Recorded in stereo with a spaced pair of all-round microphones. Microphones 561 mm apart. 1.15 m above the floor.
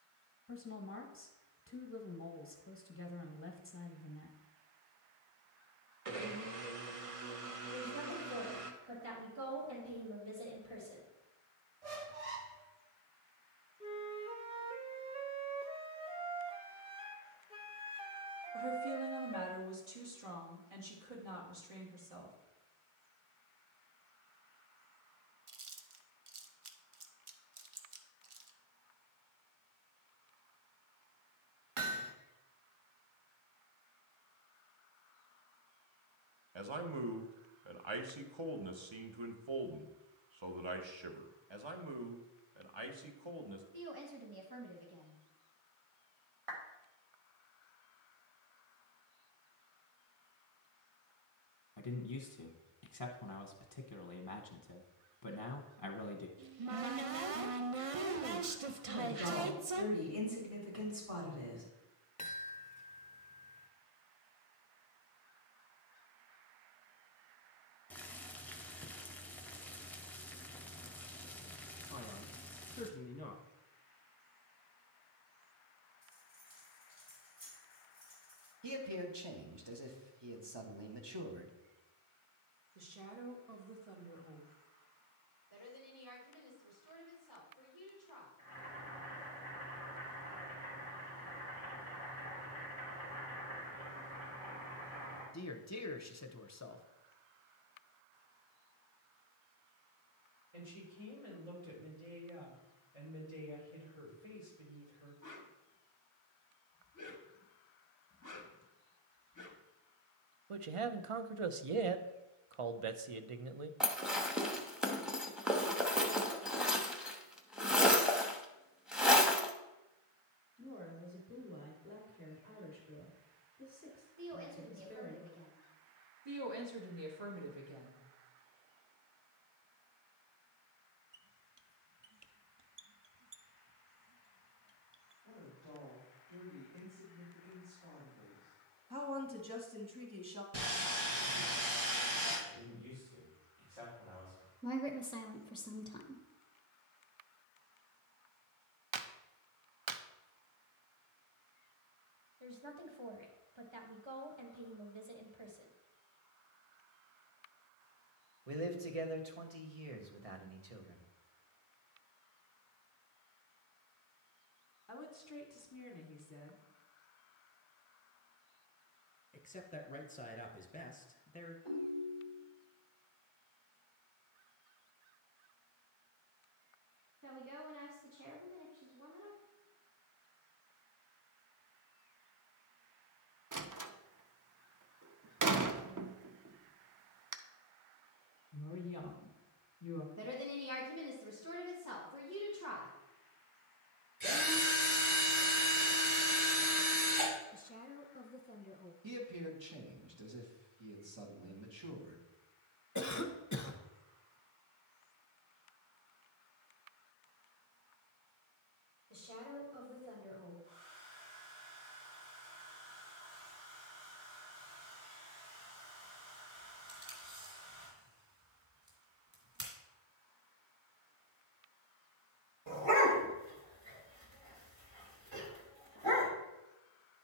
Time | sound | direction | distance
0.5 | a woman speaking | 20° left (ahead or behind) | 1.4 m
6.0 | a blender | 70° right (ahead or behind) | 0.8 m
7.7 | a woman speaking | 65° right (ahead or behind) | 2.5 m
11.8 | a squeak | 75° right (ahead or behind) | 1.0 m
13.8 | a flute | 10° right (ahead or behind) | 0.8 m
18.5 | a woman speaking | 75° right (ahead or behind) | 2 m
25.5 | chewing | 60° right (ahead or behind) | 0.7 m
31.8 | hammering | 60° right (ahead or behind) | 1.0 m
36.5 | a man speaking | 55° right (ahead or behind) | 0.9 m
41.5 | a man speaking | 50° right (ahead or behind) | 1.0 m
43.7 | a woman speaking | 40° right (ahead or behind) | 1.3 m
46.5 | a clap | 70° right (ahead or behind) | 1.7 m
51.8 | a man speaking | 50° left (ahead or behind) | 0.9 m
56.4 | a cupboard door | 70° right (ahead or behind) | 0.7 m
58.9 | a woman speaking | 75° right (ahead or behind) | 4.5 m
62.2 | a chime | 10° left (ahead or behind) | 0.9 m
67.9 | boiling | 5° left (ahead or behind) | 0.7 m
71.9 | a man speaking | 15° left (ahead or behind) | 0.8 m
76.0 | keys jangling | 60° right (ahead or behind) | 3.5 m
78.6 | a man speaking | 45° right (ahead or behind) | 1.2 m
82.8 | a woman speaking | 85° right | 1.5 m
85.5 | a woman speaking | 60° right (ahead or behind) | 3 m
88.4 | boiling | 80° right | 3.5 m
95.3 | a man speaking | 30° left (ahead or behind) | 0.7 m
100.5 | a woman speaking | 85° right | 3.5 m
105.2 | a whoosh | 35° left (ahead or behind) | 1.0 m
110.5 | a man speaking | 65° right (ahead or behind) | 0.6 m
113.8 | dishes clattering | centre (ahead or behind) | 0.8 m
120.6 | a woman speaking | 15° right (ahead or behind) | 2.5 m
124.2 | a woman speaking | 30° right (ahead or behind) | 2.5 m
126.2 | a woman speaking | 45° right (ahead or behind) | 1.8 m
131.1 | a squeak | 50° right (ahead or behind) | 0.5 m
135.2 | a woman speaking | 75° right (ahead or behind) | 3.5 m
138.9 | a woman speaking | 10° right (ahead or behind) | 1.8 m
140.5 | sawing | 80° right | 3.5 m
142.5 | a man speaking | 75° right (ahead or behind) | 3.5 m
144.6 | a woman speaking | 10° left (ahead or behind) | 0.8 m
148.9 | a clap | 55° right (ahead or behind) | 0.6 m
152.4 | a woman speaking | 50° right (ahead or behind) | 1.4 m
158.5 | a man speaking | 80° right | 1.2 m
164.9 | a woman speaking | 30° left (ahead or behind) | 1.3 m
169.3 | a man speaking | 15° left (ahead or behind) | 0.9 m
171.7 | a ringtone | 85° right | 4.5 m
177.2 | a woman speaking | 35° right (ahead or behind) | 1.4 m
183.5 | a door slam | 35° right (ahead or behind) | 0.5 m
188.5 | a woman speaking | 35° left (ahead or behind) | 1.2 m
190.2 | a woman speaking | 30° right (ahead or behind) | 2.0 m
194.2 | a drill | 85° right | 3.5 m
197.5 | a woman speaking | 15° left (ahead or behind) | 0.9 m
199.0 | a man speaking | 50° right (ahead or behind) | 1.7 m
202.9 | a cough | 30° left (ahead or behind) | 0.9 m
209.1 | a woman speaking | 60° right (ahead or behind) | 3 m
210.6 | a hair dryer | 85° right | 4 m
216.9 | tape being pulled | 35° right (ahead or behind) | 2.5 m
222.7 | a dog barking | 45° right (ahead or behind) | 1.9 m